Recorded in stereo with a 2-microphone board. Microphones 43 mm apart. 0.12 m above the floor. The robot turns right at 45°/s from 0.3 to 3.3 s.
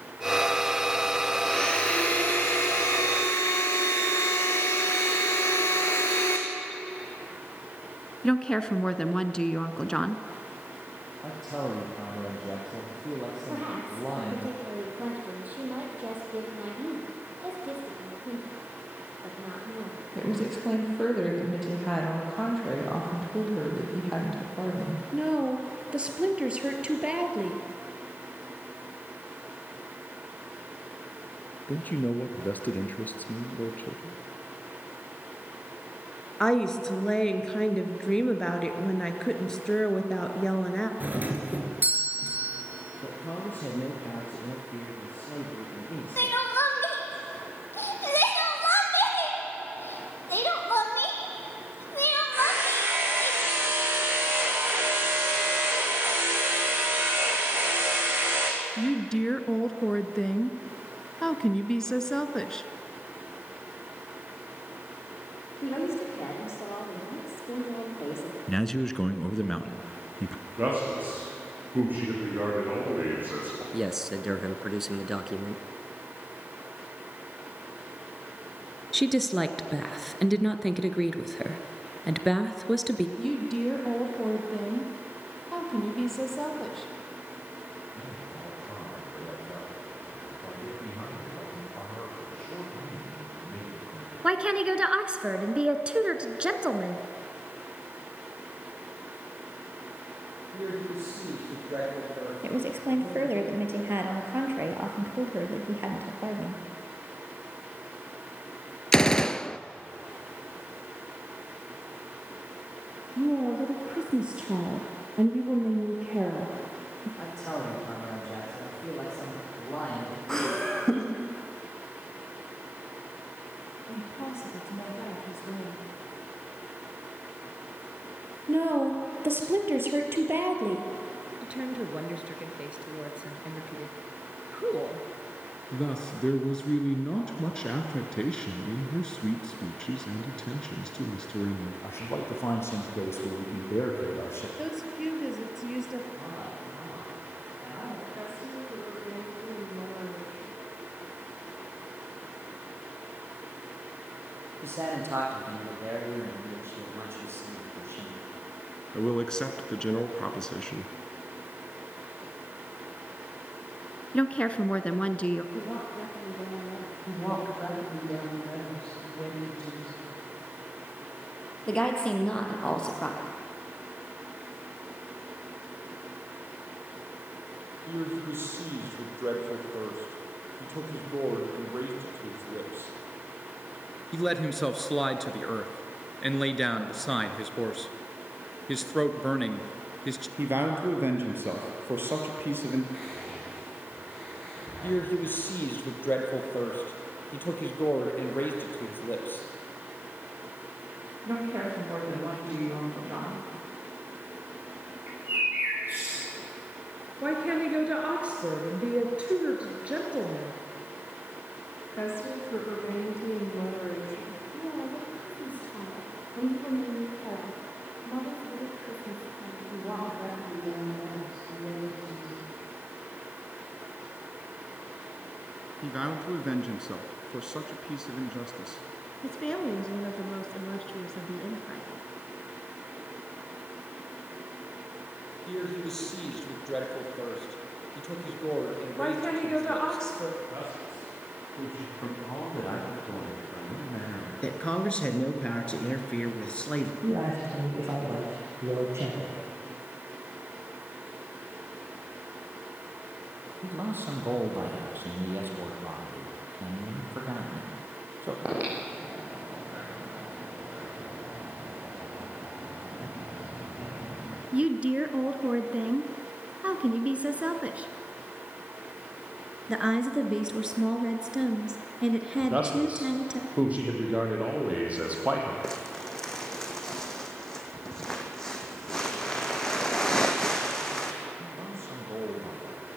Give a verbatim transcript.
You don't care for more than one, do you, Uncle John? I tell you, Conrad Jackson, I feel like some line. Particularly question, she might just give Maggie as distant opinion, but not more. It was explained further that Mitty had, on the contrary, often told her that he hadn't a farthing. No, the splinters hurt too badly. Don't you know what vested interests mean, Lord Chilton? I used to lay and kind of dream about it when I couldn't stir without yelling out. But Congress had no power to interfere with slavery in East. They don't love me! They don't love me! They don't love me! They don't love me! You dear old horrid thing. How can you be so selfish? He raised his head and saw the nice spindling face. And as he was going over the mountain, he... Justice, whom she had regarded all the way insensible. Yes, said Durham, producing the document. She disliked Bath, and did not think it agreed with her. And Bath was to be... You dear old horrid thing. How can you be so selfish? Why can't he go to Oxford and be a tutor to gentlemen? It was explained further that Mitty had, on the contrary, often told her that he hadn't a farthing. You are a little Christmas child, and we will name you Carol. I tell you, Conrad Jackson, I feel like some lion. Impossible to make out his name. No, the splinters hurt too badly. She turned her wonder-stricken face towards him and repeated, cruel. Thus, there was really not much affectation in her sweet speeches and attentions to Mister Raymond. I should like to find some place where we can barricade ourselves. Those few visits used up... He sat and talked with me in the very room in which he had once received the machine. I will accept the general proposition. You don't care for more than one, do you? He walked rapidly down He walked rapidly down the guide seemed not at all surprised. Here he was seized with dreadful thirst. He took his gourd and raised it to his lips. He let himself slide to the earth and lay down beside his horse, his throat burning. His ch- he vowed to avenge himself for such a piece of... In- Here he was seized with dreadful thirst. He took his gourd and raised it to his lips. You don't care for more than one, do you, Uncle John? Why can't he go to Oxford and be a tutor to gentlemen? President for urbanity and moderation. Yeah, what Christmas time? When you were in the hell, Mother's little Christmas time. You walk rapidly down the house. He vowed to avenge himself for such a piece of injustice. His family was one of the most illustrious of the empire. Here he was seized with dreadful thirst. He took his gourd and Why can't he go to Oxford? That Congress had no power to interfere with slavery. You asked me if I liked Lord Temple. He lost some gold items in the escort robbery, and then forgotten them. So. You dear old horrid thing. How can you be so selfish? The eyes of the beast were small red stones, and it had Justice, two tiny toes. Whom she had regarded always as white.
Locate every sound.
1.4 s a blender: 10° left, 3.5 m; by 6.4 s 95° left, 3.5 m
8.2 s a woman speaking: 15° left (ahead or behind), 1.1 m
11.2 s a man speaking: centre (ahead or behind), 3.5 m
13.5 s a woman speaking: 40° right (ahead or behind), 5 m
20.1 s a woman speaking: 5° right (ahead or behind), 3.5 m
25.1 s a woman speaking: 25° right (ahead or behind), 2.5 m
31.7 s a man speaking: 40° left (ahead or behind), 1.7 m
36.4 s a woman speaking: 15° left (ahead or behind), 2.0 m
41.0 s a doorbell: 45° right (ahead or behind), 3 m
43.0 s a man speaking: 45° left (ahead or behind), 3 m
46.2 s crying: 60° left (ahead or behind), 2.5 m
52.3 s hammering: 50° right (ahead or behind), 4 m
58.8 s a woman speaking: 15° left (ahead or behind), 1.2 m
65.6 s a woman speaking: 75° left (ahead or behind), 6.5 m
68.5 s a man speaking: 10° left (ahead or behind), 1.1 m
70.5 s a man speaking: 45° right (ahead or behind), 8.5 m
73.7 s a man speaking: 10° right (ahead or behind), 1.2 m
78.9 s a woman speaking: 5° left (ahead or behind), 1.4 m
83.2 s a woman speaking: 5° left (ahead or behind), 4 m
88.0 s a man speaking: 20° left (ahead or behind), 8 m
94.2 s a woman speaking: 25° right (ahead or behind), 1.4 m
100.5 s a man speaking: 65° right (ahead or behind), 5.5 m
102.4 s a woman speaking: 60° right (ahead or behind), 3 m
108.9 s a gunshot: 20° left (ahead or behind), 0.5 m
113.2 s a woman speaking: 25° right (ahead or behind), 2.5 m
117.2 s a man speaking: 10° left (ahead or behind), 7.5 m
120.3 s laughter: 10° left (ahead or behind), 5 m
123.9 s a woman speaking: 70° left (ahead or behind), 5 m
128.5 s a woman speaking: 60° right (ahead or behind), 3 m
131.4 s a woman speaking: 30° right (ahead or behind), 1.8 m
135.7 s a man speaking: 20° left (ahead or behind), 1.5 m
141.8 s a man speaking: 75° left (ahead or behind), 5 m
144.6 s a woman speaking: 5° right (ahead or behind), 3 m
146.2 s a man speaking: 45° right (ahead or behind), 8 m
148.1 s a woman speaking: 70° right (ahead or behind), 9 m
154.6 s a man speaking: 70° right (ahead or behind), 5 m
158.9 s a man speaking: 15° left (ahead or behind), 1.2 m
164.1 s a woman speaking: 30° left (ahead or behind), 1.2 m
165.5 s a woman speaking: 40° left (ahead or behind), 3 m
167.1 s a woman speaking: 20° left (ahead or behind), 8 m
171.7 s a woman speaking: 25° left (ahead or behind), 3.5 m
177.9 s a man speaking: 60° right (ahead or behind), 3.5 m
184.1 s a man speaking: 5° left (ahead or behind), 1.3 m
190.4 s a man speaking: 60° right (ahead or behind), 3 m
192.9 s whispering: 15° right (ahead or behind), 9 m
194.8 s a man speaking: 50° left (ahead or behind), 3 m
201.2 s a woman speaking: 75° right (ahead or behind), 10 m
205.1 s a bird: 50° right (ahead or behind), 7.5 m
207.2 s a woman speaking: 30° right (ahead or behind), 2.5 m
211.9 s a woman speaking: 65° left (ahead or behind), 6 m
214.5 s a woman speaking: 40° left (ahead or behind), 6.5 m
219.7 s a woman speaking: 15° right (ahead or behind), 7 m
225.8 s a man speaking: 15° right (ahead or behind), 1.4 m
229.2 s a woman speaking: 20° left (ahead or behind), 1.5 m
235.5 s a man speaking: 10° left (ahead or behind), 4 m
239.0 s a woman speaking: 15° left (ahead or behind), 5 m
240.4 s a man speaking: 65° right (ahead or behind), 10 m
242.0 s a man speaking: 65° left (ahead or behind), 6 m
244.4 s a man speaking: 25° left (ahead or behind), 2 m
247.0 s a man speaking: 75° right (ahead or behind), 6 m
253.6 s a man speaking: 55° right (ahead or behind), 4 m
258.4 s breathing: 30° right (ahead or behind), 6 m
264.5 s a woman speaking: 30° right (ahead or behind), 1.5 m
269.7 s a woman speaking: 20° right (ahead or behind), 2.0 m
272.4 s a man speaking: 30° right (ahead or behind), 4 m
275.6 s crumpling: 15° left (ahead or behind), 2.5 m
281.4 s a man speaking: 75° right (ahead or behind), 5.5 m